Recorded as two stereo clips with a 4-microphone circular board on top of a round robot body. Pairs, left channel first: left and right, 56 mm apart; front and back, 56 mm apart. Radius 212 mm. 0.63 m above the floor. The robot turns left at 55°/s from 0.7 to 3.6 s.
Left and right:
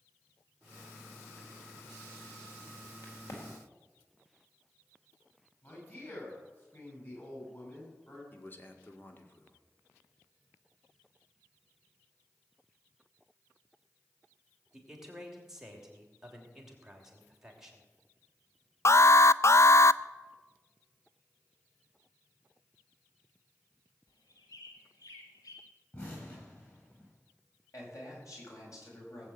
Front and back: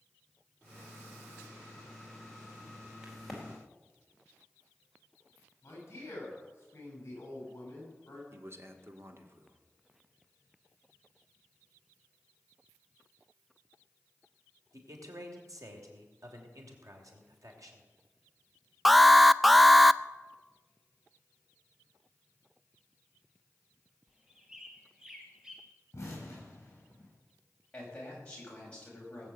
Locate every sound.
3.0 s a crack: 105° left, 4 m; by 3.4 s 80° left, 4 m
5.6 s a man speaking: 40° left, 9 m
8.3 s a man speaking: 145° left, 2 m
14.7 s a man speaking: 170° right, 3 m
18.9 s an alarm: 90° left, 0.6 m
24.1 s a bird: 100° left, 1.3 m
25.9 s an explosion: 40° left, 9 m
27.7 s a man speaking: 70° left, 6.5 m